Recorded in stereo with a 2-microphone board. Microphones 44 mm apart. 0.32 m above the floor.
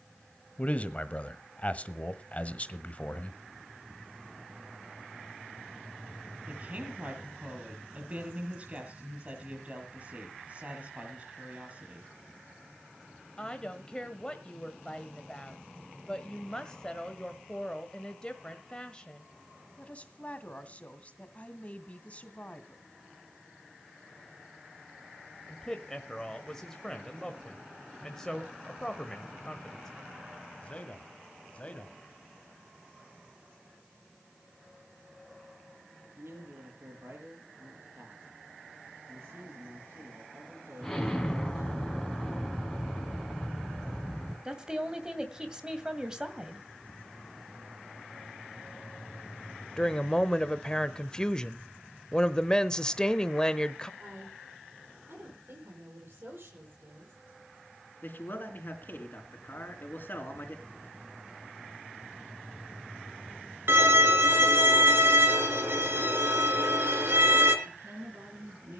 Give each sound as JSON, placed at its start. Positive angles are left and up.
{"t": 0.6, "sound": "a man speaking", "side_deg": 35, "distance_m": 1.3}
{"t": 6.5, "sound": "a woman speaking", "side_deg": -35, "distance_m": 6.0}
{"t": 13.4, "sound": "a woman speaking", "side_deg": 15, "distance_m": 1.2}
{"t": 19.8, "sound": "a woman speaking", "side_deg": 30, "distance_m": 2.0}
{"t": 25.5, "sound": "a man speaking", "side_deg": 10, "distance_m": 1.3}
{"t": 30.6, "sound": "a man speaking", "side_deg": 30, "distance_m": 2.0}
{"t": 36.2, "sound": "a man speaking", "side_deg": -65, "distance_m": 8.0}
{"t": 40.8, "sound": "an explosion", "side_deg": 5, "distance_m": 3.5}
{"t": 44.5, "sound": "a woman speaking", "side_deg": -15, "distance_m": 2.0}
{"t": 49.8, "sound": "a woman speaking", "side_deg": 15, "distance_m": 0.9}
{"t": 54.0, "sound": "a woman speaking", "side_deg": -55, "distance_m": 10.0}
{"t": 58.0, "sound": "a man speaking", "side_deg": 45, "distance_m": 4.5}
{"t": 63.7, "sound": "a violin", "side_deg": -65, "distance_m": 2.5}
{"t": 67.7, "sound": "a woman speaking", "side_deg": -70, "distance_m": 5.0}